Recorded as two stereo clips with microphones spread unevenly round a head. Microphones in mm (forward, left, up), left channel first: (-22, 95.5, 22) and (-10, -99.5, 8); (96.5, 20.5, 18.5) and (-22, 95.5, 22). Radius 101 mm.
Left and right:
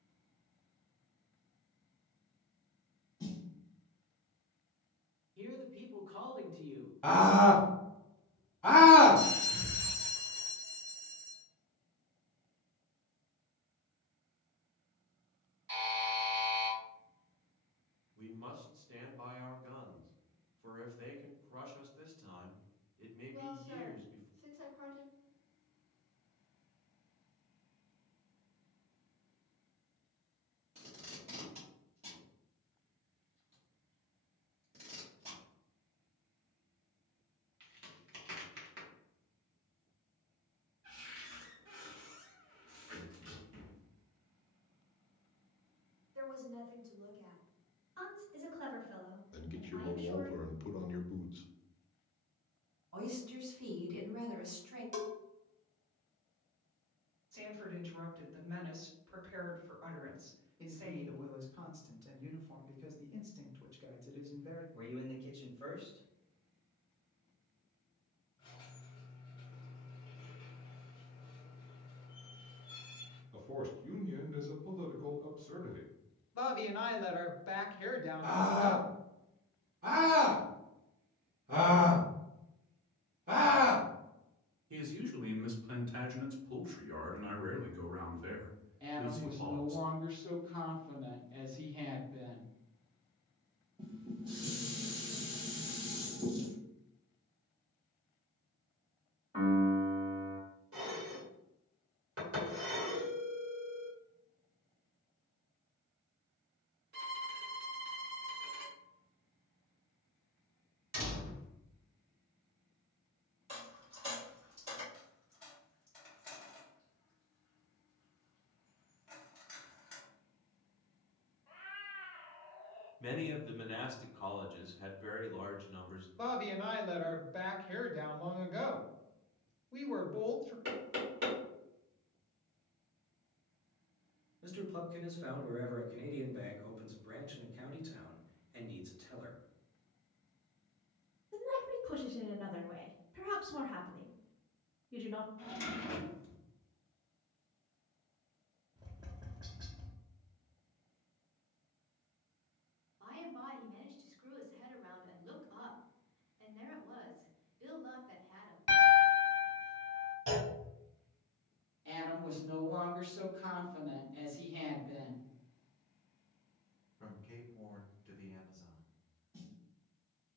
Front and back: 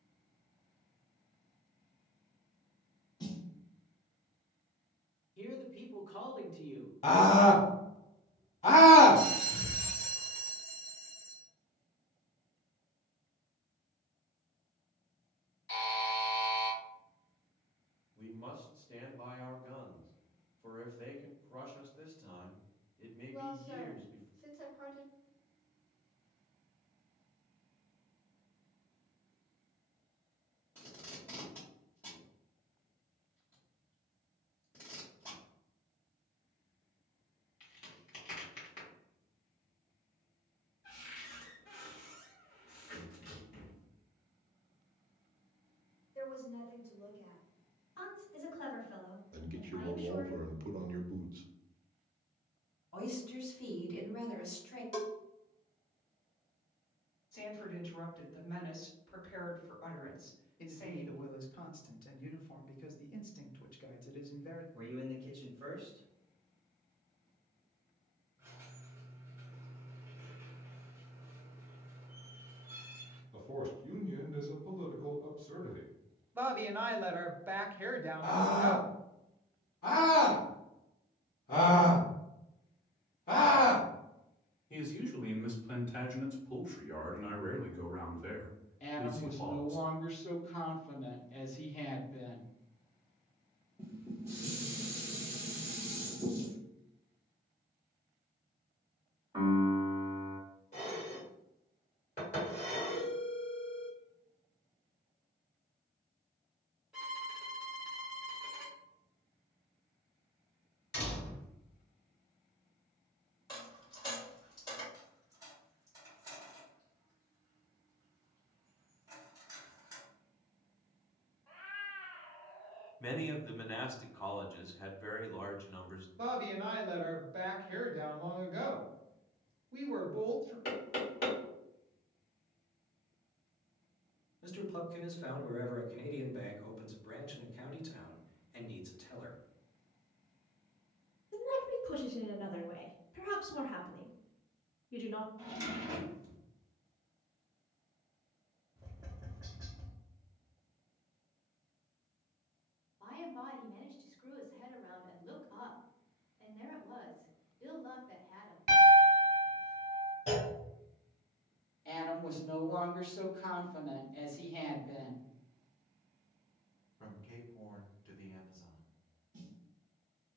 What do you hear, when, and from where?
3.2 s a snare drum: 25° left, 0.6 m
5.4 s a man speaking: 30° right, 0.8 m
7.0 s a scream: 10° left, 1.2 m
9.2 s a bell: 10° right, 1.5 m
15.7 s a buzzer: 50° right, 1.7 m
18.1 s a man speaking: 105° right, 0.9 m
23.3 s a woman speaking: 80° right, 1.4 m
30.8 s tape being pulled: 100° right, 1.1 m
37.6 s a crack: 65° right, 1.0 m
40.8 s a cupboard door: 60° right, 0.9 m
46.1 s a woman speaking: 95° right, 1.2 m
48.0 s a woman speaking: 60° right, 1.8 m
49.3 s a man speaking: 125° left, 0.6 m
52.9 s a woman speaking: 55° right, 1.7 m
54.9 s a bell: 70° right, 0.8 m
57.3 s a woman speaking: 65° right, 1.4 m
60.6 s a man speaking: 10° right, 0.8 m
64.7 s a man speaking: 140° right, 1.3 m
68.4 s a squeak: 105° left, 0.6 m
73.3 s a man speaking: 145° right, 1.7 m
76.3 s a woman speaking: 70° left, 0.6 m
78.2 s a scream: 40° right, 0.9 m
84.7 s a man speaking: 80° right, 1.0 m
88.8 s a woman speaking: 20° right, 0.8 m
93.8 s dishes clattering: 145° right, 0.8 m
99.3 s a piano: 145° right, 1.6 m
100.7 s dishes clattering: 80° right, 1.4 m
102.9 s a phone ringing: 20° left, 1.1 m
106.9 s a violin: 125° right, 0.6 m
110.9 s a door slam: 60° right, 1.9 m
113.5 s a dropped coin: 65° right, 1.4 m
114.9 s a dropped coin: 160° left, 1.0 m
121.5 s a cat meowing: 25° left, 1.1 m
123.0 s a man speaking: 40° left, 0.8 m
126.2 s a woman speaking: 175° right, 0.9 m
130.7 s knocking: 50° right, 1.4 m
134.4 s a man speaking: 45° right, 1.1 m
141.3 s a woman speaking: straight ahead, 0.6 m
145.4 s a drawer: 145° left, 1.0 m
148.8 s tapping: 150° right, 0.5 m
153.0 s a woman speaking: 100° right, 1.1 m
158.7 s a piano: 120° left, 0.8 m
160.3 s a clunk: 90° right, 1.1 m
161.8 s a woman speaking: 55° right, 1.4 m
167.0 s a man speaking: 25° left, 0.9 m
169.3 s a snare drum: 165° right, 0.5 m